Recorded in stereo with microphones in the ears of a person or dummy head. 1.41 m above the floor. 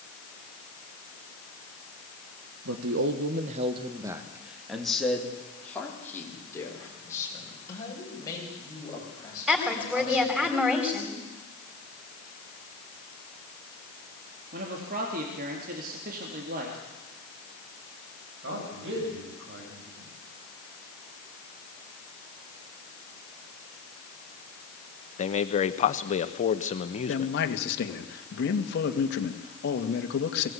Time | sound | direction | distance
2.6 | a man speaking | 80° right | 1.6 m
9.5 | a woman speaking | centre (ahead or behind) | 3.5 m
14.5 | a man speaking | 50° right (ahead or behind) | 2.5 m
18.4 | a man speaking | 65° right (ahead or behind) | 7 m
25.2 | a man speaking | 40° left (ahead or behind) | 1.1 m
27.1 | a man speaking | 60° left (ahead or behind) | 2 m